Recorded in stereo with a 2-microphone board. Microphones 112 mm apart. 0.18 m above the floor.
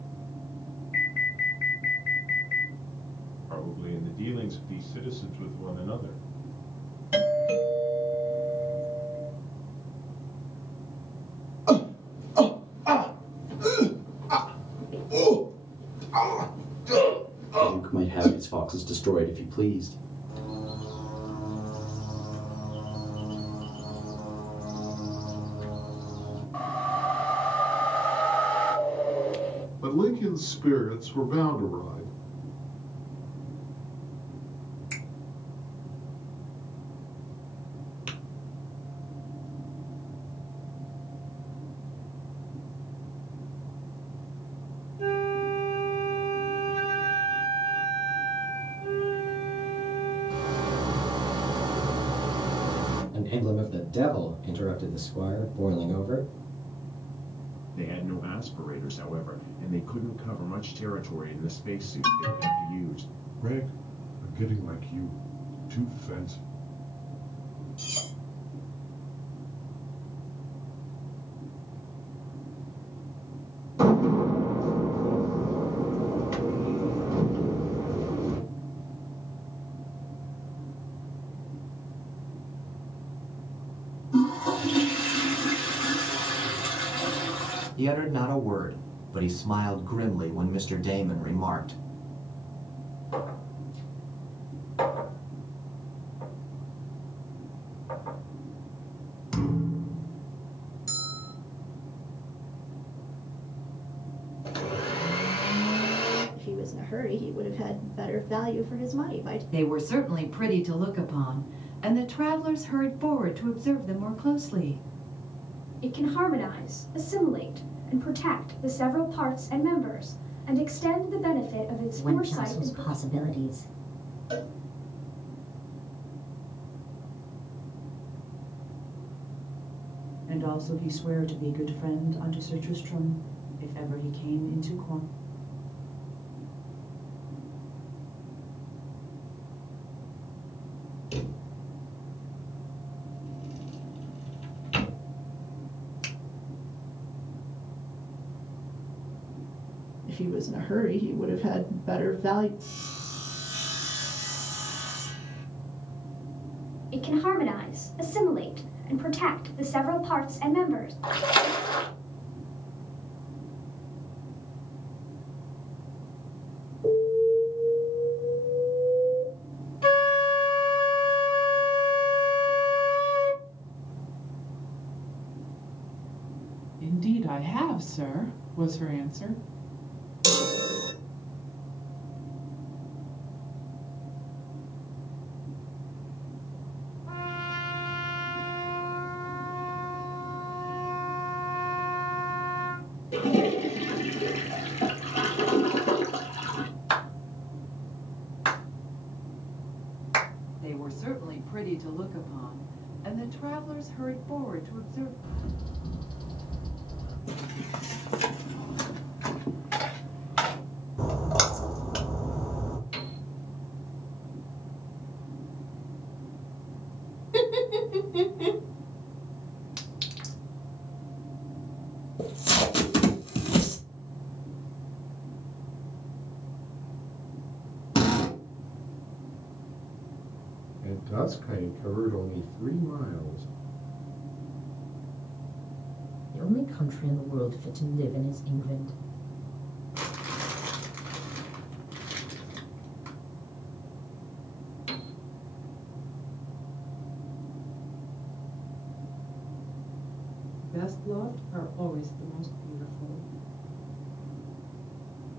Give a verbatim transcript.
Probably in the dealings of these citizens with one another. Duke might have his foxes destroyed if he pleased. But Lincoln's spirits were bound to ride. An emblem of the devil, interrupted the squire, boiling over. They had no aspirators, however, and they couldn't cover much territory in the spacesuit they would have to use. Greg, I'm getting like you. Too fancy. He uttered not a word, but he smiled grimly when Mister Damon remarked, if he was in a hurry, he would have had better value for his money by... They were certainly pretty to look upon, and the travelers hurried forward to observe them more closely. It can harmonize, assimilate, and protect the several parts and members, and extend the benefit of its One foresight and possibilities. And also he sware to be good friend unto Sir Tristram, if ever he came into Cornwall. If he was in a hurry, he would have had better value. It can harmonize, assimilate, and protect the several parts and members. Indeed I have, sir, was her answer. They were certainly pretty to look upon, and the travelers hurried forward to observe. At dusk, I had covered only three miles. The only country in the world fit to live in is England. Best loved are always the most beautiful.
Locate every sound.
0.9 s an alarm: 20° left (ahead or behind), 1.4 m
3.5 s a man speaking: 35° right (ahead or behind), 1.9 m
7.1 s a doorbell: 20° right (ahead or behind), 1.4 m
11.7 s a shout: 25° right (ahead or behind), 1.8 m
17.6 s a man speaking: 45° left (ahead or behind), 1.3 m
20.3 s a bird: 45° left (ahead or behind), 1.0 m
26.5 s a whoosh: 10° left (ahead or behind), 0.5 m
29.8 s a man speaking: 35° left (ahead or behind), 1.6 m
34.9 s a finger snap: 5° left (ahead or behind), 1.6 m
38.1 s tapping: 10° right (ahead or behind), 1.2 m
45.0 s a flute: 75° right (ahead or behind), 0.8 m
50.3 s a rattle: 40° right (ahead or behind), 0.6 m
53.1 s a man speaking: 40° right (ahead or behind), 1.2 m
57.8 s a man speaking: 30° left (ahead or behind), 2.0 m
62.0 s an alarm: 15° left (ahead or behind), 1.8 m
63.4 s a man speaking: 35° right (ahead or behind), 1.6 m
67.8 s cutlery clinking: 55° left (ahead or behind), 1.5 m
73.8 s a door slam: 30° right (ahead or behind), 0.8 m
84.1 s a toilet flushing: 45° left (ahead or behind), 1.7 m
87.8 s a man speaking: 40° right (ahead or behind), 1.3 m
93.1 s a clink: 45° left (ahead or behind), 1.3 m
99.3 s a thud: 5° left (ahead or behind), 0.6 m
100.9 s a bell: 30° left (ahead or behind), 0.7 m
104.5 s a blender: 50° left (ahead or behind), 0.7 m
106.3 s a woman speaking: 10° right (ahead or behind), 1.0 m
109.5 s a woman speaking: 10° right (ahead or behind), 2.0 m
115.8 s a woman speaking: 35° left (ahead or behind), 1.8 m
122.0 s a woman speaking: 30° left (ahead or behind), 1.7 m
124.3 s a cowbell: 45° right (ahead or behind), 0.6 m
130.3 s a woman speaking: 25° right (ahead or behind), 1.1 m
141.1 s a drawer: 70° left (ahead or behind), 1.4 m
146.0 s a finger snap: 35° left (ahead or behind), 1.3 m
150.1 s a woman speaking: 10° right (ahead or behind), 1.1 m
152.6 s sawing: 30° right (ahead or behind), 1.3 m
156.9 s a woman speaking: 10° left (ahead or behind), 1.2 m
161.0 s a splash: 45° left (ahead or behind), 0.6 m
166.8 s an alarm: 20° left (ahead or behind), 1.7 m
169.8 s a flute: 50° left (ahead or behind), 0.6 m
176.8 s a woman speaking: 5° left (ahead or behind), 1.0 m
180.2 s a chime: 35° right (ahead or behind), 0.5 m
187.1 s a trumpet: 35° left (ahead or behind), 1.2 m
193.1 s a toilet flushing: 80° left, 0.5 m
196.9 s a clap: 50° left (ahead or behind), 1.5 m
200.6 s a woman speaking: 30° left (ahead or behind), 1.5 m
205.2 s a bird: 50° left (ahead or behind), 0.8 m
207.3 s footsteps: 75° left (ahead or behind), 0.8 m; by 210.6 s centre (ahead or behind), 1.4 m
211.0 s a splash: 5° right (ahead or behind), 1.3 m
212.9 s a piano: 50° left (ahead or behind), 1.8 m
217.3 s laughter: 15° left (ahead or behind), 1.6 m
219.8 s a clink: 10° right (ahead or behind), 1.2 m
222.2 s tape being pulled: 55° left (ahead or behind), 0.7 m
227.9 s a drill: 50° left (ahead or behind), 0.9 m
230.8 s a man speaking: 25° right (ahead or behind), 1.8 m
236.3 s a woman speaking: 30° left (ahead or behind), 1.4 m
239.9 s crumpling: 20° right (ahead or behind), 1.0 m
244.9 s a piano: 60° left (ahead or behind), 0.7 m
250.6 s a woman speaking: 35° left (ahead or behind), 1.8 m